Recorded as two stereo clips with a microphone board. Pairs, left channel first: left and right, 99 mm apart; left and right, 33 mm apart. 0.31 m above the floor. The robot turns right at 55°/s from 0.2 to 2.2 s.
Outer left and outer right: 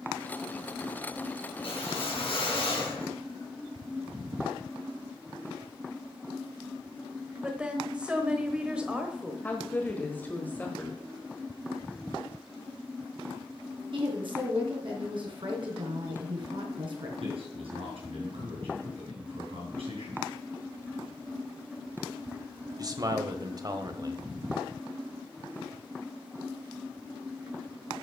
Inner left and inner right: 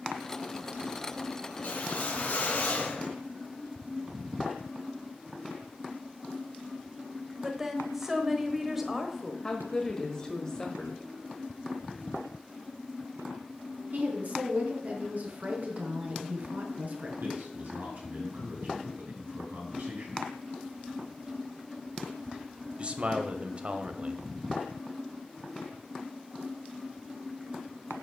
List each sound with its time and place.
1.6 s a whoosh: 70° left, 3 m; by 3.1 s 105° left, 3 m
7.4 s a woman speaking: 10° right (ahead or behind), 1.1 m
9.4 s a woman speaking: 20° left (ahead or behind), 1.5 m
13.9 s a woman speaking: 60° right (ahead or behind), 3 m
17.2 s a man speaking: 70° right (ahead or behind), 5.5 m
22.8 s a man speaking: 40° right (ahead or behind), 1.2 m